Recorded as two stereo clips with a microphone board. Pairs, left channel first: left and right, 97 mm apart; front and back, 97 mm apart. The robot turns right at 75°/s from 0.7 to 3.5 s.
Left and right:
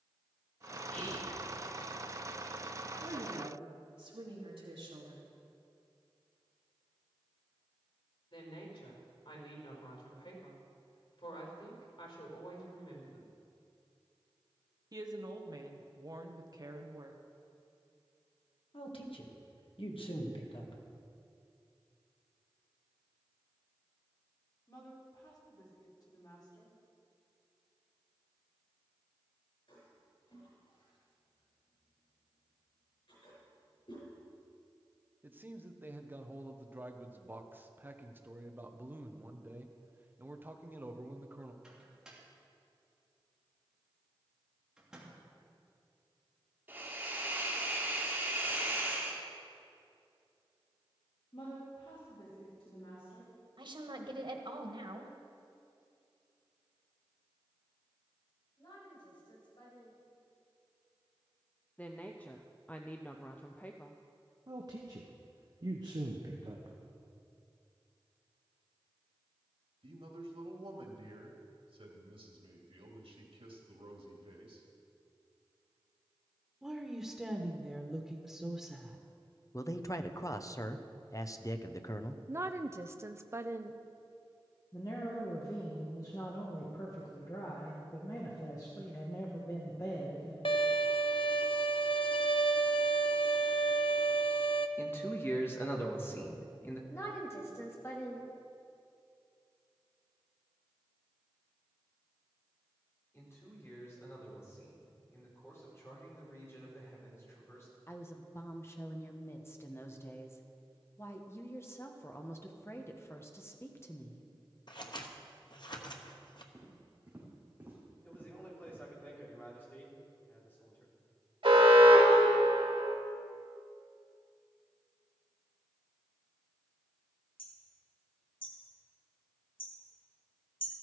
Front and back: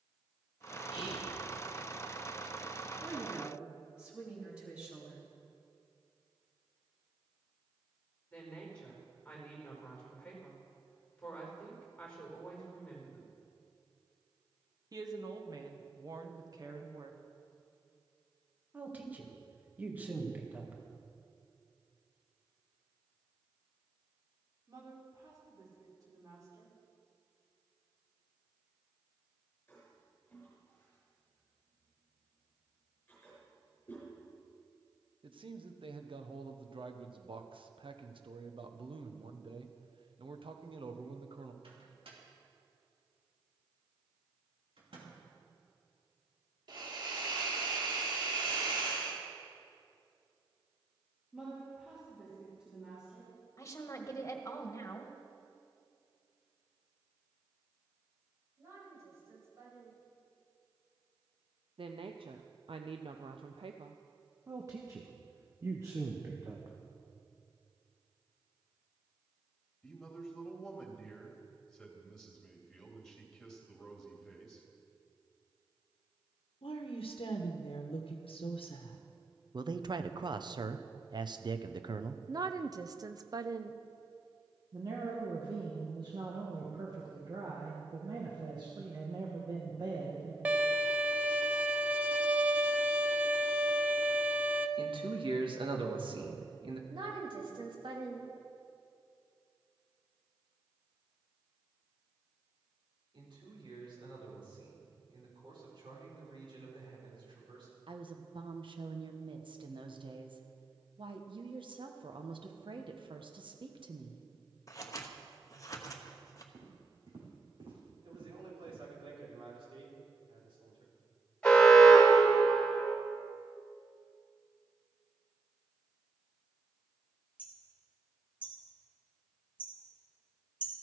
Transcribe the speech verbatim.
There you go, swinging her to his shoulder. In nature, I need not write on paper, for I think I shall always remember them. He is an old man, worn with care and work. I'll teach you. You'd soon pick up. Mother, pass the biscuit to the master. It seems that they had got hold of the dry goods box packing story about Balloon one day, and were talking it over when the colonel. Mother, pass the biscuit to the master. I shall not give it at all now. Not in distance, but in... In nature, I need not write on paper. I'll teach you. You'd soon pick up. "Be mother's little woman, dear," said Missus Mayfield, and she kissed the rosy face. Why are you standing there looking so sad? Will they try to cross, sir? Asked Dick of the colonel. Not in distance, but in... The narrow ravine was not only perfectly dry, but manifestly had never been bedded. In two years, another was seen. In the... Not in distance, but in... In two years, another was seen. In the course of charting the region of the heavens traversed... I was a bombshell in your midst in those days. Why, you yourself were almost afraid at first to speak to me. It was the only place I could think of, Your Majesty, added the soldier.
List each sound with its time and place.
0.9 s whispering: 15° left, 2.5 m; by 1.3 s 45° left, 2.5 m
3.0 s a woman speaking: 140° right, 2.5 m; by 5.2 s 105° right, 2.5 m
8.3 s a woman speaking: 80° left, 5 m
14.9 s a woman speaking: 135° right, 1.5 m
18.7 s a man speaking: 110° left, 1.9 m
24.7 s a woman speaking: 135° left, 4.5 m
29.7 s a toilet flushing: 70° left, 6 m
35.2 s a man speaking: 155° right, 1.1 m
41.6 s a microwave: 170° right, 2.5 m
46.7 s a hiss: 155° right, 1.9 m
51.3 s a woman speaking: 100° left, 3.5 m
53.6 s a woman speaking: 55° right, 1.5 m
58.6 s a woman speaking: 125° left, 6.5 m
61.8 s a woman speaking: 165° left, 0.6 m
64.5 s a man speaking: 130° right, 1.2 m
69.8 s a man speaking: 85° right, 3 m
76.6 s a woman speaking: straight ahead, 1.1 m
79.5 s a man speaking: 145° left, 0.7 m
82.3 s a woman speaking: 145° right, 0.6 m
84.7 s a man speaking: 140° left, 1.6 m
90.5 s a violin: 105° left, 0.7 m
94.8 s a man speaking: 155° left, 1.7 m
96.9 s a woman speaking: 150° left, 3 m
103.1 s a man speaking: 155° left, 5 m
107.9 s a woman speaking: 155° left, 1.2 m
114.7 s scissors: 55° left, 1.1 m
116.5 s footsteps: 165° right, 5 m; by 118.8 s 150° right, 4.5 m
118.0 s a man speaking: 160° left, 3.5 m
121.4 s an alarm: 80° right, 2 m
127.4 s hammering: 105° left, 1.8 m